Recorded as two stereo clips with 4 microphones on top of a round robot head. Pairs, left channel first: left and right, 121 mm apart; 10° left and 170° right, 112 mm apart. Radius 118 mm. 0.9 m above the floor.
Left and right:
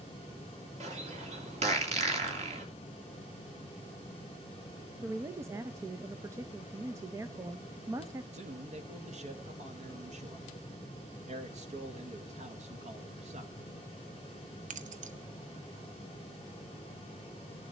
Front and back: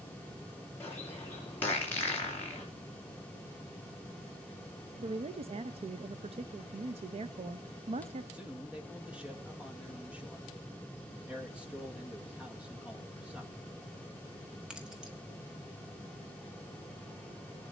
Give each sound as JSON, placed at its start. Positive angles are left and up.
{"t": 0.8, "sound": "a bird", "azimuth_deg": -65, "distance_m": 2.5}
{"t": 5.0, "sound": "a woman speaking", "azimuth_deg": -155, "distance_m": 0.6}
{"t": 8.3, "sound": "a man speaking", "azimuth_deg": -90, "distance_m": 1.5}
{"t": 14.7, "sound": "keys jangling", "azimuth_deg": -90, "distance_m": 0.7}